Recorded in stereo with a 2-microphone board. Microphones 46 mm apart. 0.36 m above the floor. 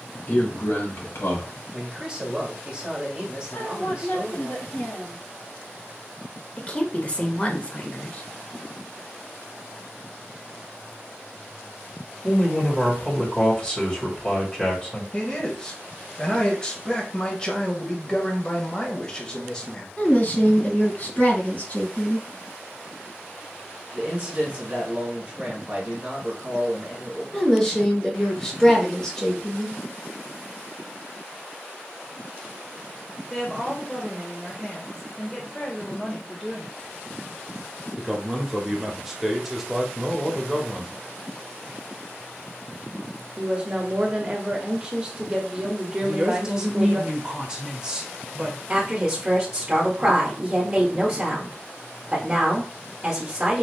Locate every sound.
0.3 s a man speaking: 45° left (ahead or behind), 2 m; by 1.5 s 65° left (ahead or behind), 2 m
1.7 s a man speaking: 25° right (ahead or behind), 1.2 m
3.5 s a woman speaking: 55° left (ahead or behind), 2 m
6.6 s a woman speaking: 25° left (ahead or behind), 0.8 m
12.2 s a man speaking: 20° left (ahead or behind), 2 m
15.1 s a man speaking: 15° left (ahead or behind), 1.3 m
20.0 s a woman speaking: 35° left (ahead or behind), 2.5 m
23.9 s a man speaking: 35° right (ahead or behind), 1.5 m
27.3 s a woman speaking: 10° left (ahead or behind), 1.5 m
33.3 s a woman speaking: 15° left (ahead or behind), 0.9 m
38.0 s a man speaking: 5° right (ahead or behind), 1.0 m
43.4 s a woman speaking: 25° right (ahead or behind), 0.8 m
46.0 s a woman speaking: 20° right (ahead or behind), 1.1 m
48.7 s a woman speaking: 20° right (ahead or behind), 1.1 m